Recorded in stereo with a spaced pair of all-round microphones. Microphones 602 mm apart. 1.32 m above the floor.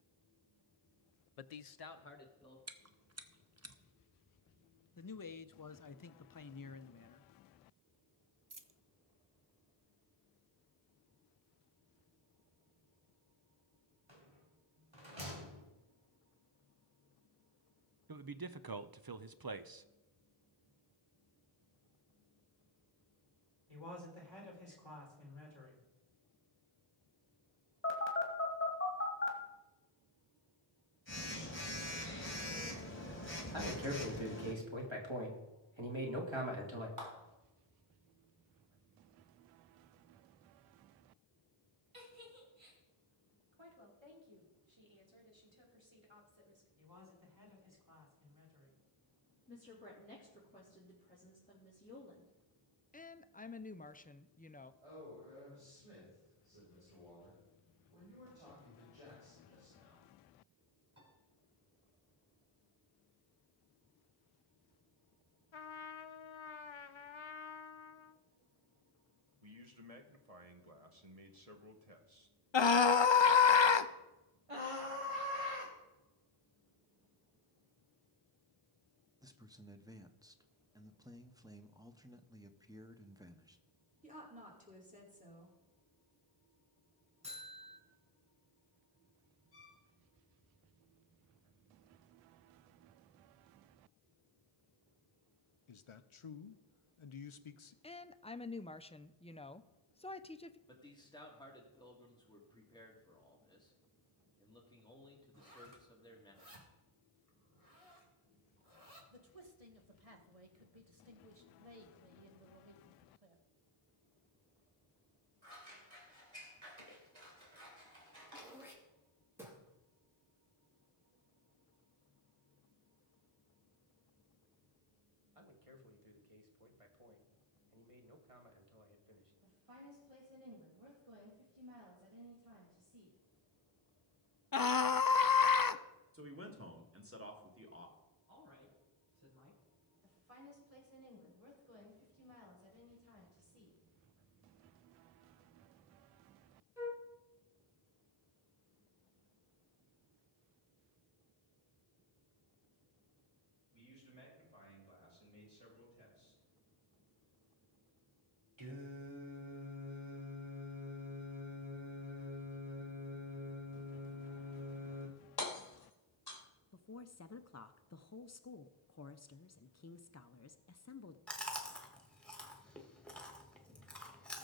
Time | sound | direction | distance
1.4 | a man speaking | 80° left | 0.6 m
2.7 | chewing | 25° right (ahead or behind) | 0.7 m
5.0 | a man speaking | 35° left (ahead or behind) | 0.5 m
8.5 | a dropped coin | 35° right (ahead or behind) | 0.7 m
14.1 | a rattle | 60° right (ahead or behind) | 3 m
18.1 | a man speaking | 40° right (ahead or behind) | 0.6 m
23.7 | a man speaking | 45° right (ahead or behind) | 4.5 m
27.8 | a phone buzzing | 20° left (ahead or behind) | 1.9 m
33.5 | a man speaking | 45° right (ahead or behind) | 2.5 m
37.0 | a clap | 55° right (ahead or behind) | 4 m
41.9 | a giggle | 60° right (ahead or behind) | 3 m
43.5 | a woman speaking | 45° right (ahead or behind) | 3 m
46.8 | a man speaking | 30° right (ahead or behind) | 4 m
49.5 | a woman speaking | 15° left (ahead or behind) | 3 m
52.9 | a woman speaking | 15° left (ahead or behind) | 0.5 m
54.8 | a man speaking | 45° right (ahead or behind) | 7.5 m
61.0 | a piano | 50° right (ahead or behind) | 5 m
65.5 | a trumpet | 50° left (ahead or behind) | 0.6 m
69.4 | a man speaking | 75° right (ahead or behind) | 1.5 m
72.5 | a scream | 50° left (ahead or behind) | 0.7 m
74.5 | a scream | 65° right (ahead or behind) | 2 m
79.2 | a man speaking | 5° right (ahead or behind) | 0.8 m
84.0 | a woman speaking | 10° right (ahead or behind) | 3 m
87.2 | a buzzer | 35° right (ahead or behind) | 6.5 m
89.5 | a violin | 15° right (ahead or behind) | 6.5 m
95.7 | a man speaking | 55° left (ahead or behind) | 0.6 m
97.8 | a woman speaking | 10° left (ahead or behind) | 0.5 m
100.7 | a man speaking | 5° left (ahead or behind) | 2 m
105.3 | a zipper | 65° right (ahead or behind) | 2 m
109.1 | a man speaking | 70° right (ahead or behind) | 1.8 m
115.4 | scissors | 70° right (ahead or behind) | 3 m
118.3 | throat clearing | 5° right (ahead or behind) | 2.5 m
125.3 | a man speaking | 65° right (ahead or behind) | 1.8 m
129.4 | a woman speaking | 60° right (ahead or behind) | 2.5 m
134.5 | a scream | 35° left (ahead or behind) | 0.6 m
136.1 | a man speaking | 20° right (ahead or behind) | 1.7 m
138.3 | a woman speaking | 45° right (ahead or behind) | 4.5 m
140.0 | a woman speaking | 75° right (ahead or behind) | 4.5 m
146.8 | a flute | 5° right (ahead or behind) | 1.5 m
153.7 | a man speaking | 65° right (ahead or behind) | 7 m
158.6 | singing | 45° right (ahead or behind) | 3 m
165.4 | hammering | 40° left (ahead or behind) | 2.5 m
166.7 | a woman speaking | 30° left (ahead or behind) | 0.5 m
171.3 | chewing | centre (ahead or behind) | 1.3 m